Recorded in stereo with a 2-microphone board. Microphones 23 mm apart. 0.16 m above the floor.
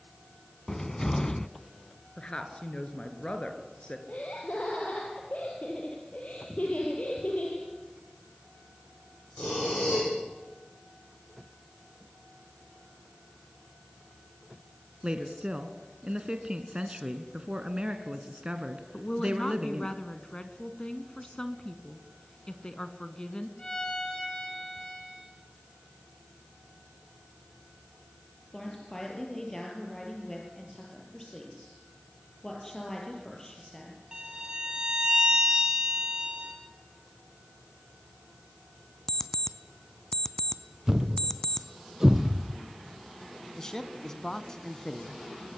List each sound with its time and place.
0.7 s a cupboard door: 20° left (ahead or behind), 0.6 m
2.2 s a woman speaking: 40° left (ahead or behind), 3 m
4.1 s laughter: 65° left (ahead or behind), 4.5 m
9.4 s breathing: 75° left (ahead or behind), 6.5 m
15.0 s a woman speaking: 40° right (ahead or behind), 1.6 m
18.9 s a woman speaking: 30° left (ahead or behind), 1.6 m
23.6 s a violin: 30° left (ahead or behind), 5.5 m
28.5 s a woman speaking: 20° left (ahead or behind), 4.5 m
34.1 s a violin: 30° right (ahead or behind), 4 m
39.1 s an alarm clock: 15° left (ahead or behind), 0.6 m
40.9 s a thud: 20° right (ahead or behind), 1.0 m
43.6 s a man speaking: 20° left (ahead or behind), 1.1 m